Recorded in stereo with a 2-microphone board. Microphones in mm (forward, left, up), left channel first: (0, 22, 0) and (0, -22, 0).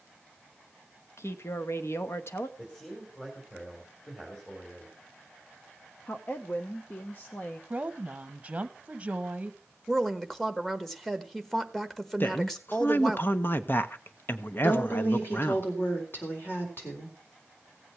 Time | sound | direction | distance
1.2 | a woman speaking | 65° left (ahead or behind) | 0.9 m
2.6 | a man speaking | 20° left (ahead or behind) | 3.5 m
6.1 | a woman speaking | 40° left (ahead or behind) | 0.8 m
7.7 | a woman speaking | 25° right (ahead or behind) | 0.8 m
9.9 | a woman speaking | 5° left (ahead or behind) | 1.1 m
12.2 | a woman speaking | 45° left (ahead or behind) | 0.8 m
14.6 | a woman speaking | 50° left (ahead or behind) | 4 m